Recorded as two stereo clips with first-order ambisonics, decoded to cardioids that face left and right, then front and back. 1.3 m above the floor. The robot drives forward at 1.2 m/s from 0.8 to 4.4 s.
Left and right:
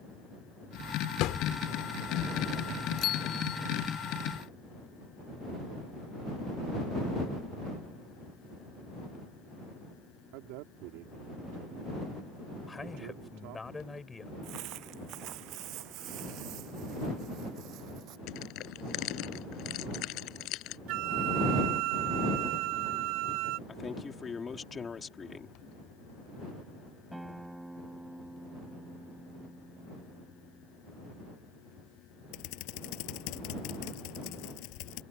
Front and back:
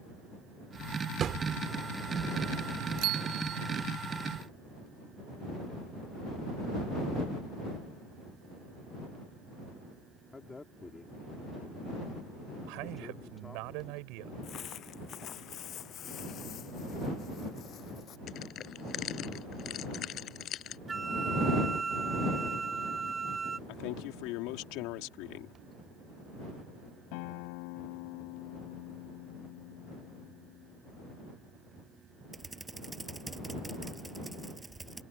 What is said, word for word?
How'd that put it? I have not an idea. I thank you for your most generous greeting.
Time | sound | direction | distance
1.2 | a thud | 120° left | ?
3.0 | a bicycle bell | 140° left | ?
10.3 | a man speaking | 80° right | ?
12.7 | a man speaking | 170° left | ?
14.4 | footsteps | 55° right | ?
18.3 | crushing | 55° left | ?
20.9 | a flute | 105° right | ?
23.7 | a man speaking | 20° left | ?
27.1 | a guitar | 5° right | ?
32.3 | typing on a keyboard | 100° left | ?